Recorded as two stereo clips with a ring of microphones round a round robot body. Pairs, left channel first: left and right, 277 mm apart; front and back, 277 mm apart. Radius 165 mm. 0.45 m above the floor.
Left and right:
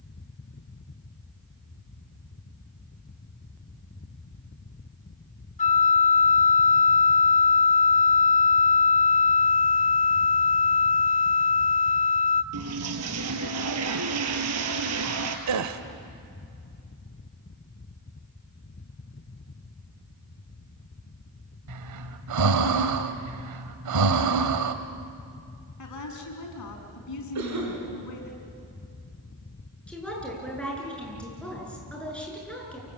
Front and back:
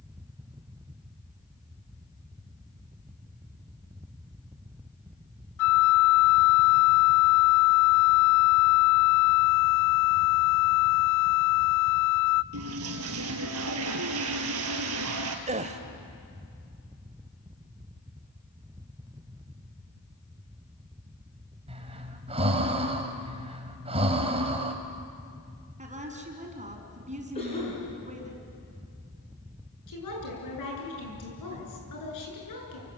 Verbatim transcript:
At last she went off, abusing me in every way that She wondered where Raggedy Andy was, although she did not get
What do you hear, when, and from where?
5.6 s a flute: 25° left, 0.8 m
12.5 s a toilet flushing: 135° right, 2 m
15.5 s a gasp: 115° right, 1.3 m
21.7 s breathing: 110° right, 1.5 m
25.8 s a woman speaking: 115° left, 4.5 m
27.4 s a cough: 70° right, 7.5 m
29.9 s a woman speaking: 5° left, 8 m